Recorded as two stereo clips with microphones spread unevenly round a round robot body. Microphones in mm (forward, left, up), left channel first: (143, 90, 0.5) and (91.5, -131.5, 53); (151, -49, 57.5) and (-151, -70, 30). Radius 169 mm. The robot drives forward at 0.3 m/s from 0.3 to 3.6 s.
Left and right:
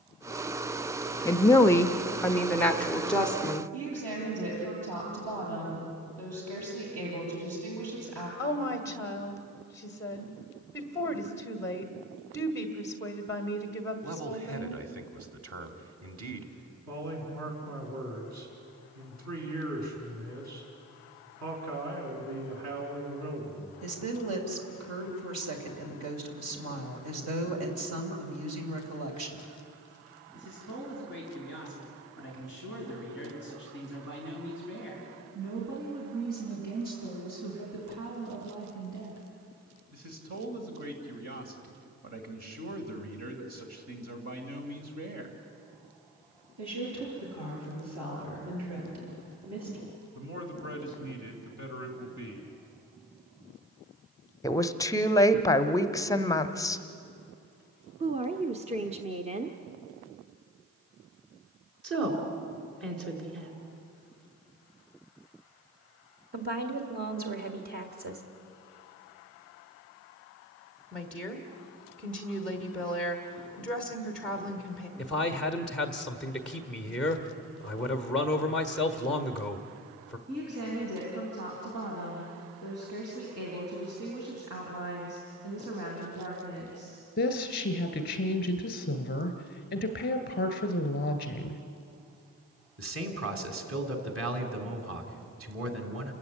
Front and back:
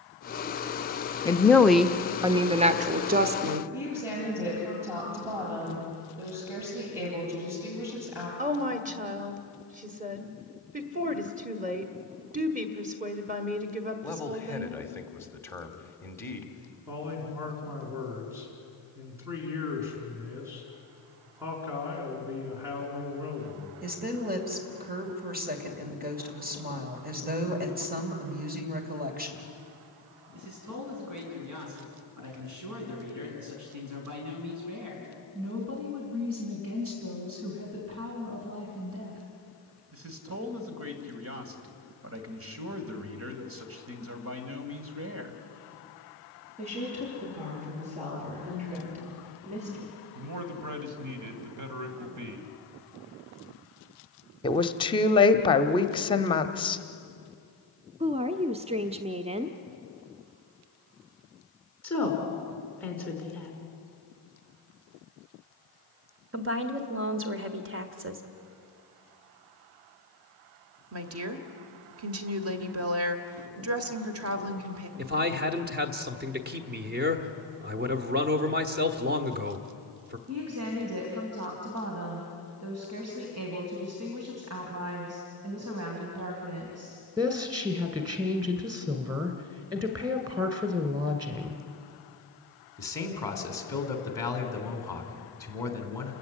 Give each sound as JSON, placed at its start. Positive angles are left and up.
{"t": 1.2, "sound": "a woman speaking", "azimuth_deg": 80, "distance_m": 0.8}
{"t": 3.7, "sound": "a woman speaking", "azimuth_deg": -95, "distance_m": 9.5}
{"t": 8.4, "sound": "a woman speaking", "azimuth_deg": 135, "distance_m": 1.6}
{"t": 14.0, "sound": "a man speaking", "azimuth_deg": -80, "distance_m": 2.5}
{"t": 16.9, "sound": "a man speaking", "azimuth_deg": -95, "distance_m": 5.0}
{"t": 23.8, "sound": "a woman speaking", "azimuth_deg": -120, "distance_m": 3.0}
{"t": 30.3, "sound": "a man speaking", "azimuth_deg": -155, "distance_m": 5.5}
{"t": 35.4, "sound": "a woman speaking", "azimuth_deg": -135, "distance_m": 4.0}
{"t": 39.9, "sound": "a man speaking", "azimuth_deg": -140, "distance_m": 2.5}
{"t": 46.6, "sound": "a woman speaking", "azimuth_deg": -110, "distance_m": 9.5}
{"t": 50.1, "sound": "a man speaking", "azimuth_deg": -165, "distance_m": 2.5}
{"t": 54.4, "sound": "a woman speaking", "azimuth_deg": 70, "distance_m": 0.8}
{"t": 58.0, "sound": "a woman speaking", "azimuth_deg": -160, "distance_m": 0.9}
{"t": 61.8, "sound": "a woman speaking", "azimuth_deg": -80, "distance_m": 5.0}
{"t": 66.3, "sound": "a woman speaking", "azimuth_deg": -160, "distance_m": 1.7}
{"t": 70.9, "sound": "a woman speaking", "azimuth_deg": 155, "distance_m": 1.5}
{"t": 75.0, "sound": "a man speaking", "azimuth_deg": 150, "distance_m": 1.2}
{"t": 80.3, "sound": "a woman speaking", "azimuth_deg": -140, "distance_m": 3.0}
{"t": 87.2, "sound": "a woman speaking", "azimuth_deg": 110, "distance_m": 1.8}
{"t": 92.8, "sound": "a man speaking", "azimuth_deg": -75, "distance_m": 3.5}